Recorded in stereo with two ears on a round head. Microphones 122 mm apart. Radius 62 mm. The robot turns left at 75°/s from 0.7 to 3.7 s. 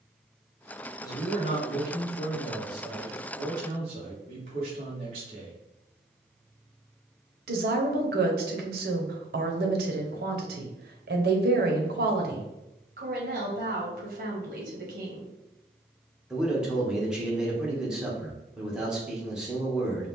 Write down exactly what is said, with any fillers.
As we are not looking for a north site or town site, we pushed on next day. Desirable goods to consume are limited in quantity, and they vary in quality. Coronel bowed profoundly to the king. The widow told me that she had made a pretty good supper, but without speaking a single word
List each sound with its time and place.
1.0 s a man speaking: 160° left, 1.4 m; by 5.5 s 45° right, 1.4 m
7.5 s a woman speaking: 85° right, 1.0 m
13.0 s a woman speaking: 65° right (ahead or behind), 1.7 m
16.3 s a man speaking: 5° right (ahead or behind), 1.2 m